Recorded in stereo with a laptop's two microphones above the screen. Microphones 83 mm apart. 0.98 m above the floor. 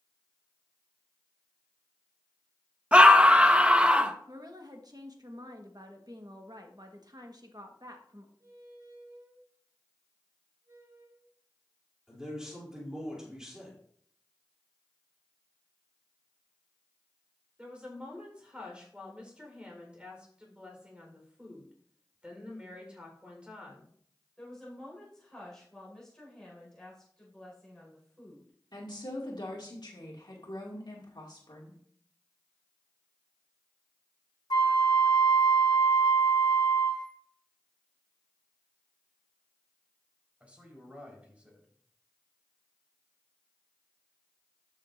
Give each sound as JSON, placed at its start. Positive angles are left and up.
{"t": 2.9, "sound": "a scream", "side_deg": -15, "distance_m": 1.1}
{"t": 4.3, "sound": "a woman speaking", "side_deg": -50, "distance_m": 1.2}
{"t": 8.4, "sound": "a squeak", "side_deg": -35, "distance_m": 3.0}
{"t": 12.1, "sound": "a man speaking", "side_deg": -5, "distance_m": 3.0}
{"t": 17.6, "sound": "a woman speaking", "side_deg": -15, "distance_m": 4.0}
{"t": 24.4, "sound": "a woman speaking", "side_deg": 10, "distance_m": 4.5}
{"t": 28.7, "sound": "a woman speaking", "side_deg": 60, "distance_m": 2.0}
{"t": 34.5, "sound": "a flute", "side_deg": 50, "distance_m": 1.2}
{"t": 40.4, "sound": "a man speaking", "side_deg": -15, "distance_m": 4.5}